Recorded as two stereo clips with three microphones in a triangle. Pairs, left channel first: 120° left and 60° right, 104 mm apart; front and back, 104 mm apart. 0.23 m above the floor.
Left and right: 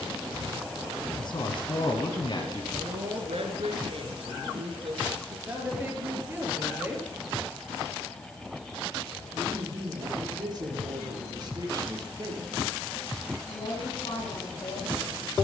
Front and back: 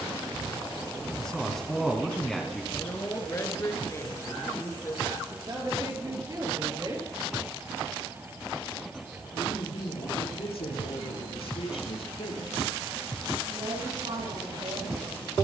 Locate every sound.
1.2 s a woman speaking: 90° left, 2 m
2.7 s a woman speaking: 60° right, 3 m
5.5 s a woman speaking: 130° right, 5.5 m
9.3 s a man speaking: 15° right, 6 m
13.5 s a woman speaking: 155° left, 9 m